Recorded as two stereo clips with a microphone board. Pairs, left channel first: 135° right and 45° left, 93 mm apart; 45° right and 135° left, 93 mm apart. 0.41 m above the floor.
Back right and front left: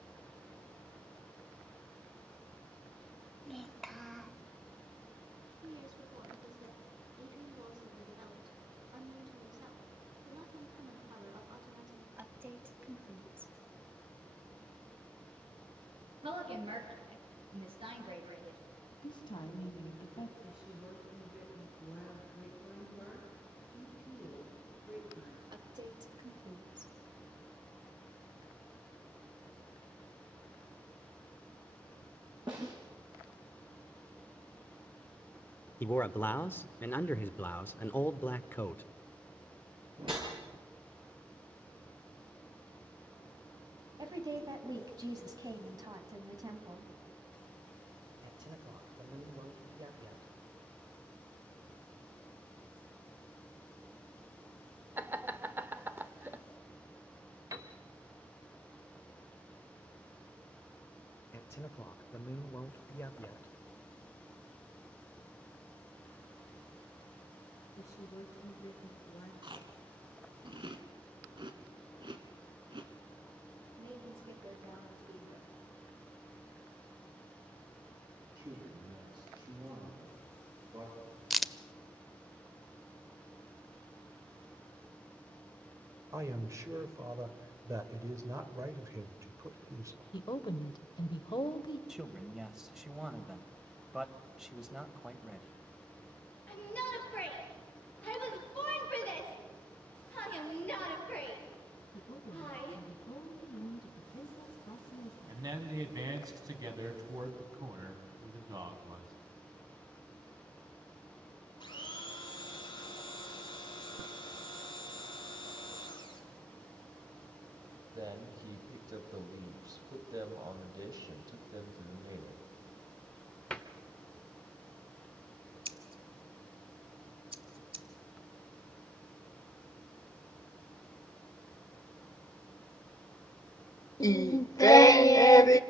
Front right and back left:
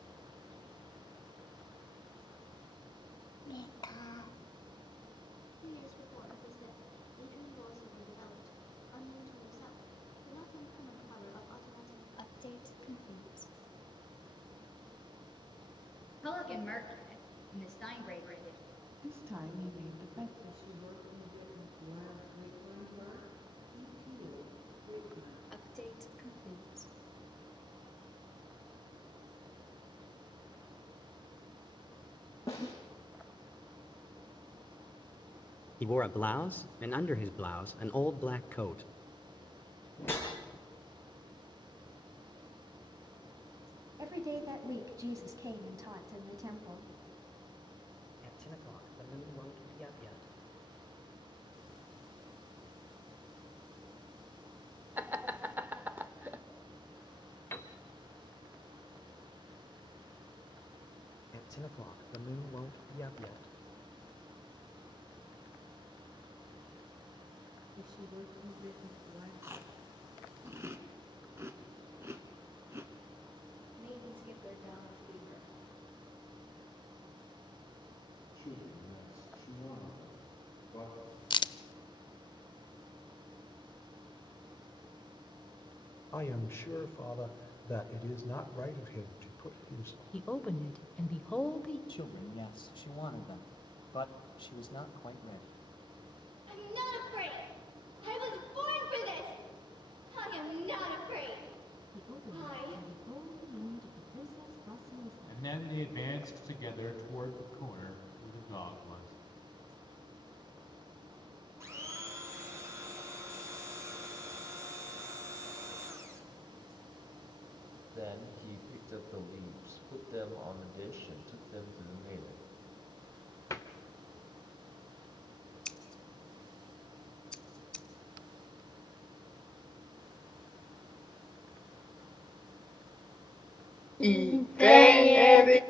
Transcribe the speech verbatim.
Becca. Yes, before because the Adrian was without unknown to himself. The not uncommon power of automatic update confused. Pelican Mercury, Miss Steinbreaker. This time maybe the fact that she worked in a different lab frequent work, E P O, frequent. Update complete. He wore a blouse, and under his blouse, an old black coat. Every day that week, Jesus came and taught in the temple. At ten o'clock, the moon won't be up yet. At ten o'clock, the moon won't be up yet. Is she working with his black? Made them skip their job to be there. True, yes, she wanted. But I am sure, Father, that it is not right of him to put his... He opened it, and behold the... Children, yes, she wanted them, but she was not quite ready. I'm not afraid! I was born for this! I am not afraid! I... And then they advanced together toward the corner where the dog was. Then he picked up the leaves, put them on the dish, and took them to the maiden. Y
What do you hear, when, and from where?
3.5 s a child speaking: 50° right, 1.3 m
5.6 s a woman speaking: 5° left, 4.5 m
12.2 s a woman speaking: 20° right, 2.5 m
16.2 s a woman speaking: 40° left, 5.5 m
19.0 s a woman speaking: 160° right, 3.5 m
20.4 s a woman speaking: 125° left, 7 m
25.5 s a woman speaking: 40° left, 2.0 m
32.5 s a snare drum: 10° left, 7.5 m
35.8 s a man speaking: 95° right, 0.8 m
40.0 s a whoosh: 20° left, 7.5 m
44.0 s a woman speaking: 85° left, 3 m
48.2 s a man speaking: 35° left, 1.9 m
55.0 s laughter: 85° left, 1.0 m
57.5 s a piano: 10° left, 1.4 m
61.3 s a man speaking: 80° right, 1.0 m
67.8 s a woman speaking: 170° left, 7 m
69.4 s chewing: 75° left, 1.9 m
73.8 s a woman speaking: 65° left, 9 m
78.3 s a man speaking: 5° left, 9.5 m
81.3 s a crack: 45° right, 0.6 m
86.1 s a man speaking: 5° left, 2 m
90.1 s a woman speaking: 120° right, 1.4 m
91.9 s a man speaking: 40° right, 2.0 m
96.5 s a shout: 150° left, 7.5 m
101.9 s a woman speaking: 175° right, 5 m
105.3 s a man speaking: straight ahead, 3.5 m
111.6 s a blender: 170° right, 2.5 m
117.9 s a man speaking: 80° left, 2.5 m
123.5 s a cupboard door: 65° right, 1.3 m
125.7 s scissors: 35° left, 1.0 m
134.0 s singing: 120° right, 0.7 m